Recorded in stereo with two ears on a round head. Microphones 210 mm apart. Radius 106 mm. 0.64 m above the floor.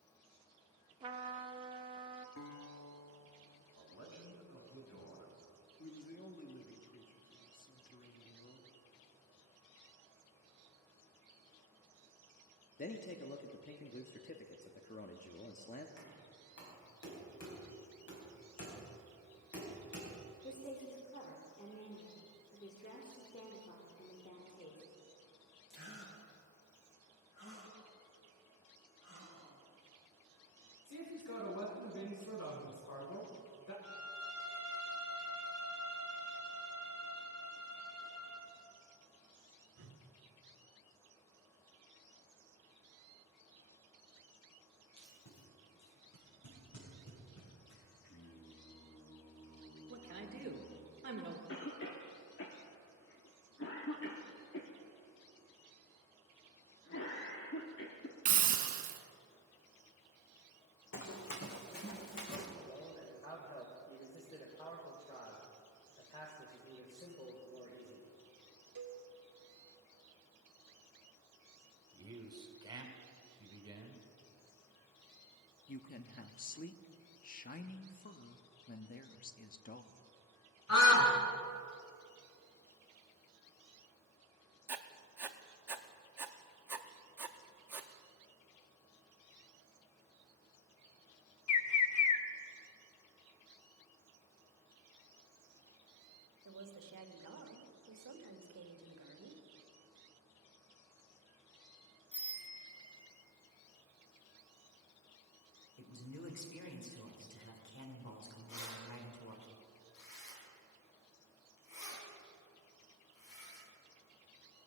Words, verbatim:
Legend of the Dawn. He was the only living creature in the subterranean world. Then he'd take a look at the pink and blue certificates of the Corona Jewel and slam. This station is clever and managed. It is dressed to standify in advanced cases. See if he's got a weapon of any sort on him, Sparkle. That... What can I do? I'm an old... You can have sleek, shining fur when theirs is dull. Ah! There was the shaggy dog, who sometimes came into the garden. It was a new experience for us to have cannonballs come rolling right into our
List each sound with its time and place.
1.0 s a trumpet: 20° right (ahead or behind), 0.8 m
2.4 s a guitar: 55° left (ahead or behind), 1.2 m
3.7 s a man speaking: 65° left (ahead or behind), 4.5 m
5.8 s a man speaking: 35° left (ahead or behind), 1.4 m
12.8 s a man speaking: 35° left (ahead or behind), 0.7 m
16.0 s knocking: 55° left (ahead or behind), 4.5 m
20.4 s a woman speaking: 30° left (ahead or behind), 1.6 m
25.7 s a gasp: 45° left (ahead or behind), 3.5 m
30.9 s a man speaking: 75° left (ahead or behind), 2.5 m
33.8 s a violin: 60° left (ahead or behind), 3 m
39.8 s a whoosh: 55° right (ahead or behind), 1.7 m
45.0 s tape being pulled: 85° left, 6.5 m
48.0 s singing: 40° left (ahead or behind), 4.5 m
49.9 s a woman speaking: 45° right (ahead or behind), 1.7 m
51.5 s a cough: 50° left (ahead or behind), 1.0 m
58.2 s a hiss: 40° right (ahead or behind), 1.1 m
60.9 s running footsteps: 50° left (ahead or behind), 2.5 m; by 62.4 s 35° left (ahead or behind), 3 m
62.6 s a man speaking: 20° left (ahead or behind), 2 m
68.8 s a cowbell: 50° right (ahead or behind), 1.6 m
71.9 s a man speaking: 20° right (ahead or behind), 1.9 m
75.7 s a woman speaking: 35° left (ahead or behind), 0.7 m
80.7 s a scream: 75° left (ahead or behind), 2.5 m
84.7 s writing: 10° right (ahead or behind), 0.7 m
91.5 s a bird: 80° left, 0.8 m
96.5 s a woman speaking: 70° right (ahead or behind), 1.8 m
102.1 s a bicycle bell: 25° left (ahead or behind), 4 m
105.8 s a man speaking: 50° left (ahead or behind), 2.5 m
108.5 s keys jangling: 80° left, 4 m